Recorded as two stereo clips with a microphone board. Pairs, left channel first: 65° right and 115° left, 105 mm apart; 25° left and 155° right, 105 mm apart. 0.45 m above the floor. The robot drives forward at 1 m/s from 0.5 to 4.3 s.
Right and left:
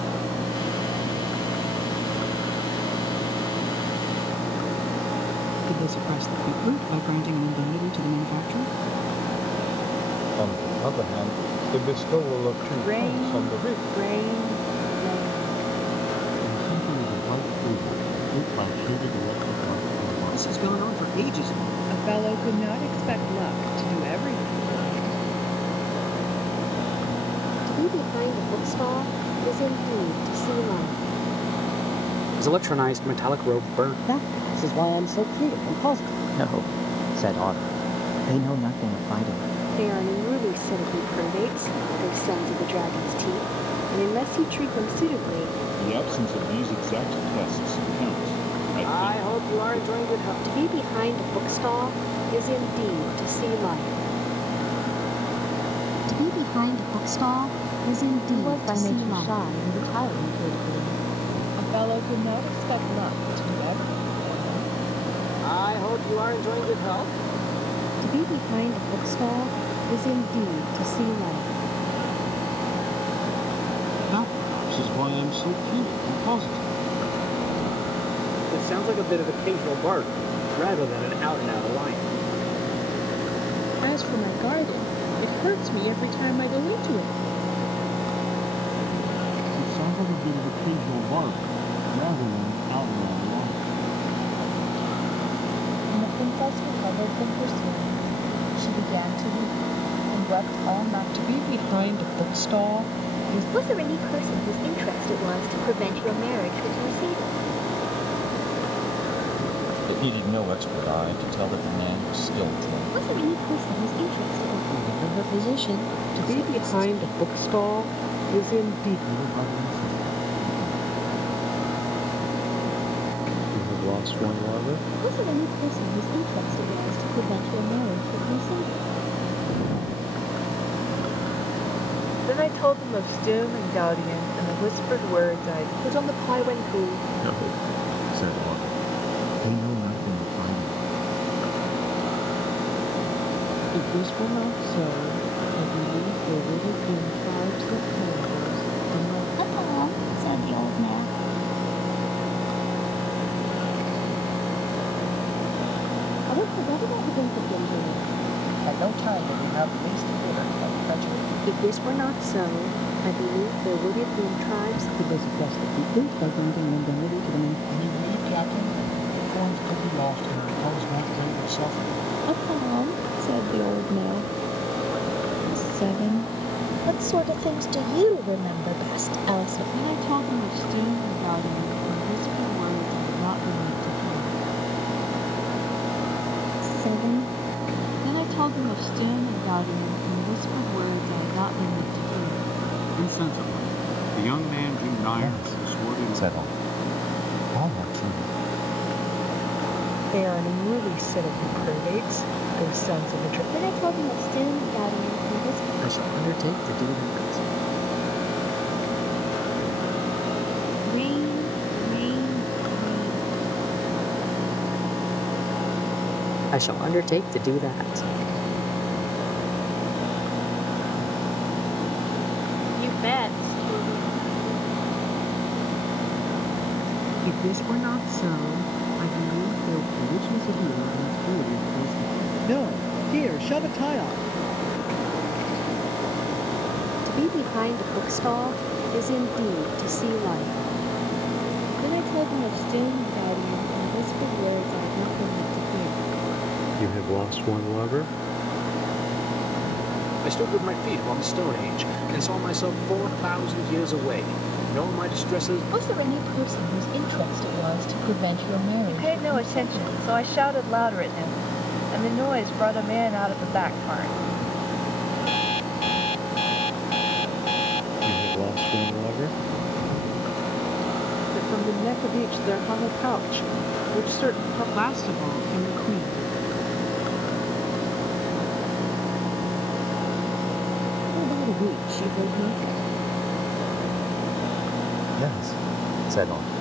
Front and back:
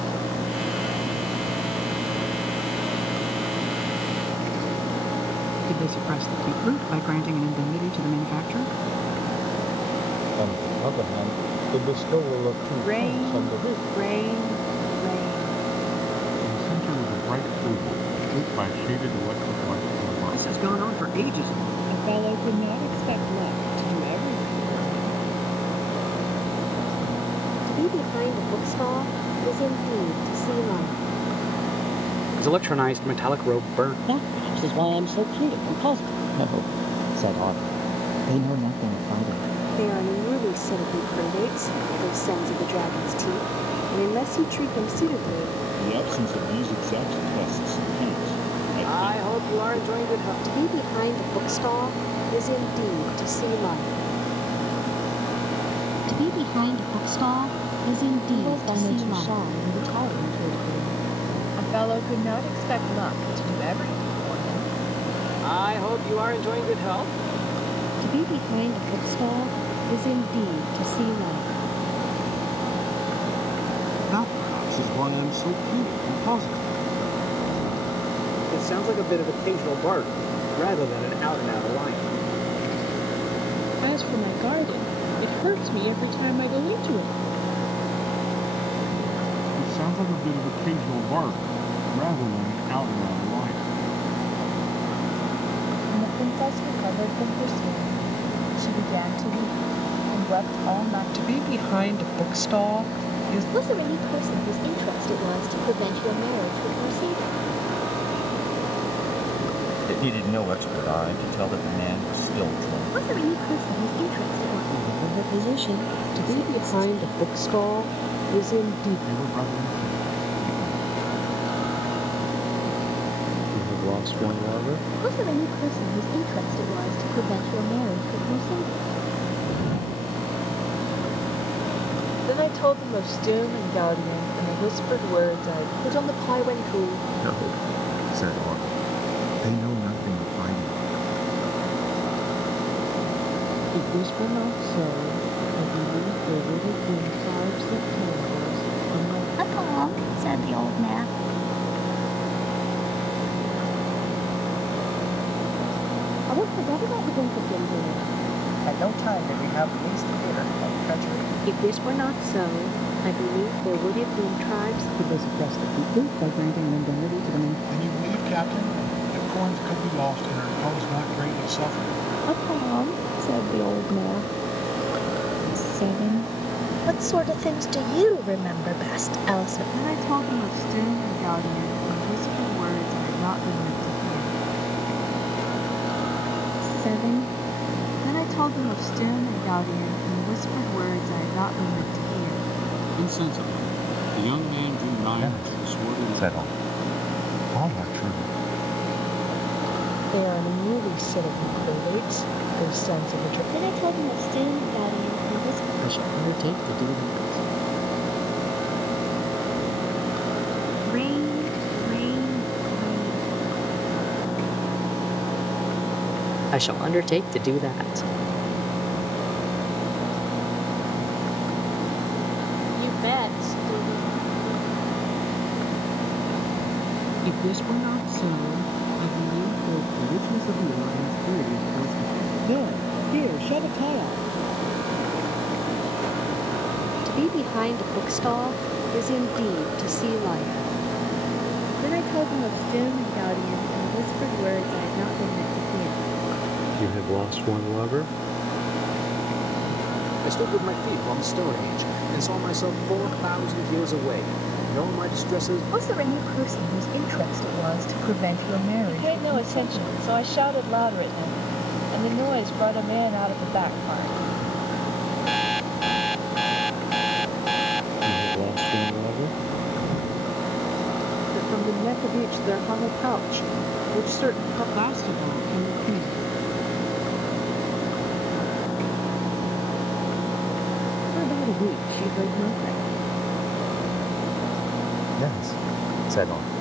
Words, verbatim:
Could they suppress the people by granting an indemnity to the manufacturer? On the other hand, it bestowal of consent from the victim. Rain, rain. In a country with a bright freedom, eight by created electric light in the box. This has gone on for ages. A fellow could not expect luck to do everything. To be behind a bookstall is indeed to see life. His electronized metallic robe burnt. That perhaps is why I'm so cute and puzzled. No, said Autumn. They know nothing of fighting. They are unruly set of reprobates, those sons of the dragon's teeth, and unless you treat them suitably... The absence of these execs rests some points. I hope you are enjoying good health. To be behind a bookstall is indeed to see life. To be behind a bookstall is indeed to see life. Shy and retiring carefully. A fellow could not expect luck to do everything for him. I hope you are enjoying good health. To be behind a bookstall is indeed to see life. That perhaps is why I'm so clear and positive. It sounds like a bit of occasional barter, rather than an out-and-out alliance. As for my garden, it hurts me every time I go into it. It sounds like a bit of occasional barter, rather than an out-and-out alliance. When the princess recovered from her swoon, she began to weep, and wept all night. To be behind a bookstall is... Was there any person whose interest it was to prevent your marriage with Lucina? It needed no expert eye to tell that the man was still drunk. Was there any person whose interest it was? Whatever her position, to be behind a bookstall is indeed... They were brother and sister. You have lost one lover? Was there any person whose interest it was to prevent your marriage with Lucinda? Then I told them of Stoom and Gaudian and the whispered words I'd put on the pie when cool. No, said Autumn. They know nothing of fighting. If this were not so, I believe there would have been tribes of cannibals among... Papa, said the old man. I won't forget about the drink of ginger ale. At no time did we have the least fear of treachery. If this were not so, I believe there would have been tribes... Could they suppress the people by granting an indemnity to the men? And you believe, Captain, that coins could be lost where a cause not greatly suffered? Upon, said the old man. Seven. What sort of things do you remember best, Elsa? Then I told them of Stoom and Gaudian and the whispered words I had not been meant to hear. Seven. Then I told them of Stoom and Gaudian and the whispered words I had not been meant to hear. Insensibly, the young man drew nigher yes, to the swarthy... said all. All are true. They are an unruly set of reprobates, those sons of the dragon. Then I told them of Stoom and Gaudian and the whispered... I shall undertake to do their best. Rain, rain, rain. I shall undertake to do that. You bet, Davy and Thackeray. If this were not so, I believe there... The richness of the art and purity forced the people... No, here, shove a tie off. To be behind a bookstall is indeed to see life. Then I told them of Stoom and Gaudian and the whispered words I had not been meant to hear. You have lost one lover? I stood with my feet upon the Stone Age, and saw myself four thousand years away, and all my distresses... Was there any person whose interest it was to prevent your marriage? I paid no attention, so I shouted louder at them, and the noise brought a man out of the back part. You have lost one lover? That from the neck of each there hung a pouch, which certain... But last of all came the queen. For about a week she heard nothing. Yes, said Autumn.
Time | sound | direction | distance
5.7 | a man speaking | 125° left | ?
10.4 | a man speaking | 155° right | ?
12.8 | a woman speaking | 100° left | ?
16.4 | a man speaking | 75° right | ?
20.3 | a man speaking | 85° right | ?
21.9 | a woman speaking | 155° right | ?
27.7 | a woman speaking | 30° right | ?
32.4 | a man speaking | 135° left | ?
34.0 | a man speaking | 130° right | ?
36.4 | a man speaking | 150° right | ?
39.8 | a woman speaking | 55° left | ?
45.8 | a man speaking | 150° right | ?
48.8 | a man speaking | 110° right | ?
50.4 | a woman speaking | 50° left | ?
56.1 | a woman speaking | 165° left | ?
58.3 | a woman speaking | 140° right | ?
61.6 | a woman speaking | 105° left | ?
65.4 | a man speaking | 85° right | ?
68.0 | a woman speaking | straight behind | ?
74.1 | a man speaking | 145° left | ?
78.5 | a man speaking | 55° left | ?
83.8 | a woman speaking | 115° right | ?
89.6 | a man speaking | 120° left | ?
95.9 | a woman speaking | 155° left | ?
101.1 | a woman speaking | 110° left | ?
103.5 | a woman speaking | 175° right | ?
109.9 | a man speaking | 90° left | ?
112.9 | a woman speaking | 95° left | ?
114.7 | a man speaking | 150° right | ?
116.2 | a woman speaking | straight ahead | ?
119.1 | a man speaking | 125° left | ?
123.5 | a man speaking | 155° left | ?
125.0 | a woman speaking | 105° left | ?
132.3 | a woman speaking | 5° right | ?
135.8 | a woman speaking | 60° left | ?
137.2 | a man speaking | 145° left | ?
143.7 | a woman speaking | 110° right | ?
149.4 | a woman speaking | 70° right | ?
156.3 | a woman speaking | 85° right | ?
158.7 | a man speaking | 80° left | ?
161.5 | a woman speaking | 135° left | ?
165.0 | a man speaking | 100° right | ?
167.7 | a man speaking | 70° right | ?
172.3 | a woman speaking | 90° left | ?
175.6 | a woman speaking | 150° right | ?
176.9 | a woman speaking | 115° left | ?
179.7 | a woman speaking | 140° left | ?
186.6 | a woman speaking | 135° left | ?
188.0 | a woman speaking | 80° left | ?
193.0 | a man speaking | 140° right | ?
195.2 | a man speaking | 130° left | ?
200.1 | a woman speaking | 50° left | ?
203.5 | a woman speaking | 140° right | ?
205.8 | a man speaking | 165° left | ?
210.8 | a woman speaking | 85° right | ?
216.5 | a man speaking | 70° right | ?
222.7 | a woman speaking | 130° right | ?
227.2 | a woman speaking | 175° left | ?
229.9 | a man speaking | 90° right | ?
232.5 | a man speaking | 155° right | ?
237.1 | a woman speaking | 135° left | ?
241.8 | a woman speaking | 130° left | ?
246.8 | a man speaking | 115° right | ?
250.2 | a man speaking | 170° right | ?
255.7 | a woman speaking | 145° left | ?
258.9 | a woman speaking | 175° right | ?
265.3 | an alarm clock | 70° right | ?
268.1 | a man speaking | 170° right | ?
271.4 | a woman speaking | 120° right | ?
274.8 | a woman speaking | 155° right | ?
281.1 | a woman speaking | 95° left | ?
285.2 | a man speaking | 65° left | ?